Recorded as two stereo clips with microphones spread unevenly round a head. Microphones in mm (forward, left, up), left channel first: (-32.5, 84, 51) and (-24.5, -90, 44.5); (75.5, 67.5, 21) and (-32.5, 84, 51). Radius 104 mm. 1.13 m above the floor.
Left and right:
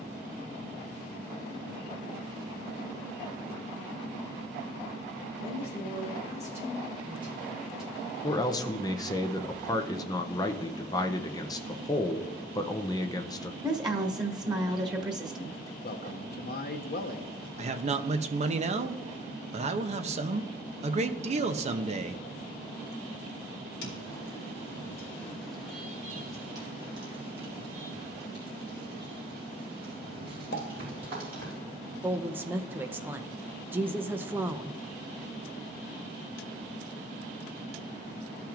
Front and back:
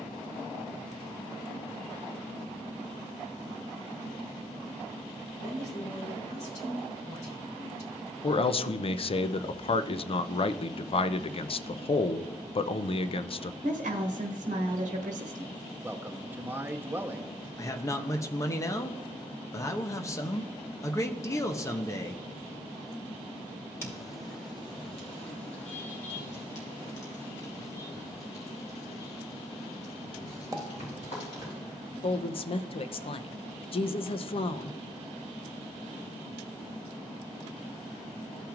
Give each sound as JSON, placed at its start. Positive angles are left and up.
{"t": 5.4, "sound": "a woman speaking", "azimuth_deg": -20, "distance_m": 4.0}
{"t": 8.2, "sound": "a man speaking", "azimuth_deg": 20, "distance_m": 0.5}
{"t": 13.6, "sound": "a woman speaking", "azimuth_deg": -155, "distance_m": 1.5}
{"t": 15.8, "sound": "a man speaking", "azimuth_deg": 90, "distance_m": 1.0}
{"t": 17.6, "sound": "a man speaking", "azimuth_deg": -50, "distance_m": 0.7}
{"t": 23.8, "sound": "footsteps", "azimuth_deg": 65, "distance_m": 1.9}
{"t": 30.5, "sound": "a pop", "azimuth_deg": 115, "distance_m": 1.1}
{"t": 32.0, "sound": "a woman speaking", "azimuth_deg": -10, "distance_m": 0.6}